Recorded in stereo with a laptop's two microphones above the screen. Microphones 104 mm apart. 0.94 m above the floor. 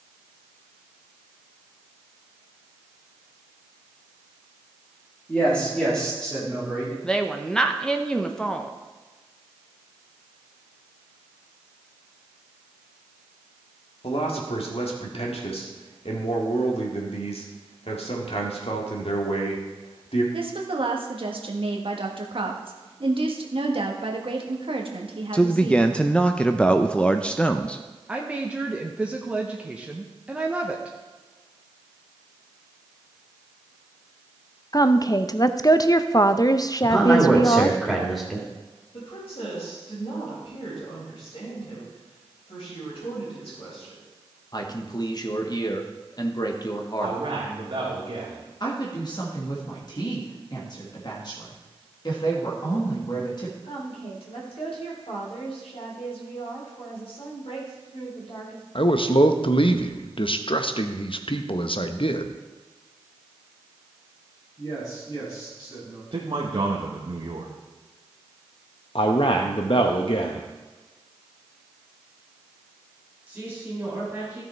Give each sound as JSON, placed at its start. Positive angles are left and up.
{"t": 5.3, "sound": "a man speaking", "side_deg": 10, "distance_m": 2.5}
{"t": 7.0, "sound": "a woman speaking", "side_deg": 10, "distance_m": 0.7}
{"t": 14.0, "sound": "a man speaking", "side_deg": 80, "distance_m": 1.9}
{"t": 20.3, "sound": "a woman speaking", "side_deg": -60, "distance_m": 1.3}
{"t": 25.3, "sound": "a man speaking", "side_deg": 10, "distance_m": 0.5}
{"t": 28.1, "sound": "a woman speaking", "side_deg": -10, "distance_m": 0.9}
{"t": 34.7, "sound": "a woman speaking", "side_deg": 40, "distance_m": 0.6}
{"t": 36.8, "sound": "a man speaking", "side_deg": 5, "distance_m": 2.5}
{"t": 38.9, "sound": "a woman speaking", "side_deg": 60, "distance_m": 4.0}
{"t": 44.5, "sound": "a man speaking", "side_deg": 45, "distance_m": 1.0}
{"t": 47.0, "sound": "a man speaking", "side_deg": -60, "distance_m": 2.0}
{"t": 48.6, "sound": "a woman speaking", "side_deg": 45, "distance_m": 1.5}
{"t": 53.6, "sound": "a woman speaking", "side_deg": 70, "distance_m": 3.0}
{"t": 58.8, "sound": "a man speaking", "side_deg": 60, "distance_m": 0.6}
{"t": 64.6, "sound": "a man speaking", "side_deg": 35, "distance_m": 5.5}
{"t": 66.1, "sound": "a man speaking", "side_deg": -55, "distance_m": 1.3}
{"t": 69.0, "sound": "a man speaking", "side_deg": 65, "distance_m": 0.7}
{"t": 73.3, "sound": "a man speaking", "side_deg": -15, "distance_m": 4.0}